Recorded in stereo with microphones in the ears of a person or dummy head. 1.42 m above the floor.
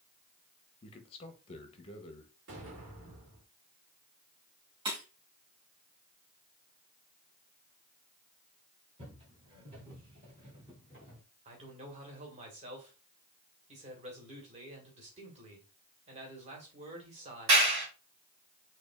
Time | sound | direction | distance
0.8 | a man speaking | 35° left (ahead or behind) | 0.9 m
2.5 | an explosion | 55° right (ahead or behind) | 1.9 m
4.8 | breaking glass | 20° right (ahead or behind) | 1.1 m
9.0 | footsteps | 20° right (ahead or behind) | 1.8 m
11.4 | a man speaking | 35° right (ahead or behind) | 1.5 m
17.5 | a clap | 70° right (ahead or behind) | 2.5 m